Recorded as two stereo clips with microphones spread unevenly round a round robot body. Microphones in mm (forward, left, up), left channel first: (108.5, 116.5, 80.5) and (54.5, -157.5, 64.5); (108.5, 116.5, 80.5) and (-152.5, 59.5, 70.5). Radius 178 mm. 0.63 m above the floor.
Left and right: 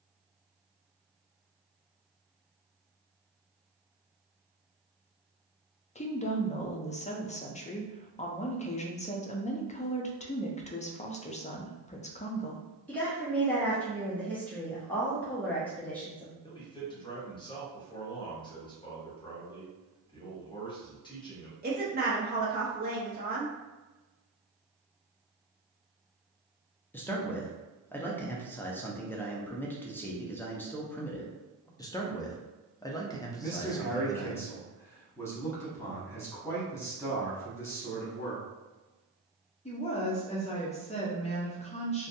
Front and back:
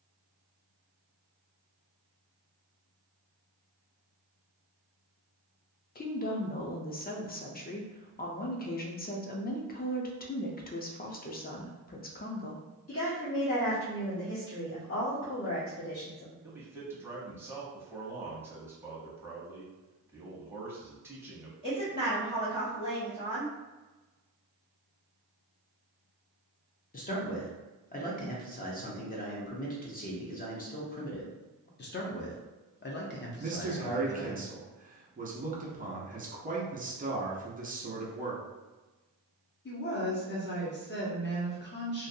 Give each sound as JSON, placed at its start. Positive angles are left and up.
{"t": 6.0, "sound": "a woman speaking", "azimuth_deg": 30, "distance_m": 0.5}
{"t": 12.9, "sound": "a woman speaking", "azimuth_deg": -10, "distance_m": 0.8}
{"t": 16.4, "sound": "a man speaking", "azimuth_deg": 130, "distance_m": 1.0}
{"t": 21.6, "sound": "a woman speaking", "azimuth_deg": -55, "distance_m": 0.9}
{"t": 26.9, "sound": "a man speaking", "azimuth_deg": -5, "distance_m": 0.7}
{"t": 31.8, "sound": "a man speaking", "azimuth_deg": 5, "distance_m": 0.6}
{"t": 33.4, "sound": "a man speaking", "azimuth_deg": 160, "distance_m": 1.0}
{"t": 39.6, "sound": "a woman speaking", "azimuth_deg": 20, "distance_m": 0.7}